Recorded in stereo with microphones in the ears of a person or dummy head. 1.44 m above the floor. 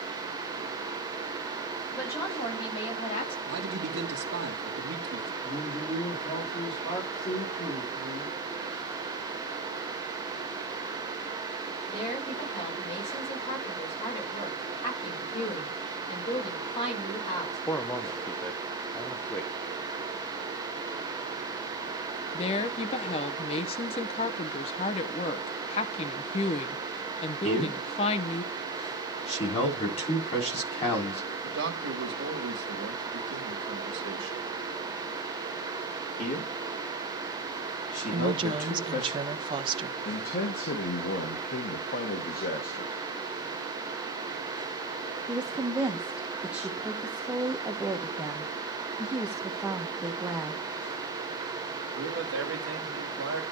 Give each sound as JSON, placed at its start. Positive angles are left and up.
{"t": 1.9, "sound": "a woman speaking", "side_deg": 20, "distance_m": 4.0}
{"t": 3.5, "sound": "a man speaking", "side_deg": -80, "distance_m": 2.0}
{"t": 5.4, "sound": "a man speaking", "side_deg": 30, "distance_m": 6.0}
{"t": 11.9, "sound": "a woman speaking", "side_deg": 35, "distance_m": 6.0}
{"t": 17.7, "sound": "a man speaking", "side_deg": 15, "distance_m": 1.0}
{"t": 22.3, "sound": "a woman speaking", "side_deg": 35, "distance_m": 0.8}
{"t": 27.4, "sound": "a man speaking", "side_deg": 35, "distance_m": 9.0}
{"t": 31.4, "sound": "a man speaking", "side_deg": -80, "distance_m": 2.5}
{"t": 36.2, "sound": "a man speaking", "side_deg": 50, "distance_m": 3.0}
{"t": 38.1, "sound": "a woman speaking", "side_deg": -35, "distance_m": 1.3}
{"t": 40.0, "sound": "a man speaking", "side_deg": 60, "distance_m": 1.9}
{"t": 45.3, "sound": "a woman speaking", "side_deg": -5, "distance_m": 1.5}
{"t": 52.0, "sound": "a man speaking", "side_deg": -80, "distance_m": 2.5}